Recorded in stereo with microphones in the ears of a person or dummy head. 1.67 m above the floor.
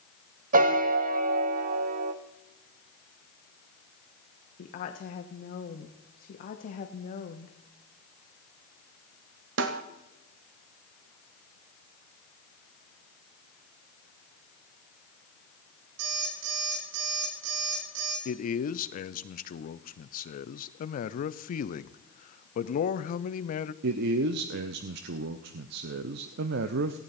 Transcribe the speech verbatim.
She ought to have known. She ought to have known. It is, as Mister Rokesmith says, a matter of feeling. But Lord, how many matter... It is, as Mister Rokesmith says, a matter of...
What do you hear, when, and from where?
0.5 s a piano: 50° right (ahead or behind), 1.0 m
4.6 s a woman speaking: 45° left (ahead or behind), 1.3 m
9.6 s a snare drum: 75° right (ahead or behind), 1.4 m
16.0 s an alarm clock: 70° right (ahead or behind), 9.5 m
18.2 s a man speaking: 45° left (ahead or behind), 0.6 m
23.8 s a man speaking: 65° right (ahead or behind), 0.7 m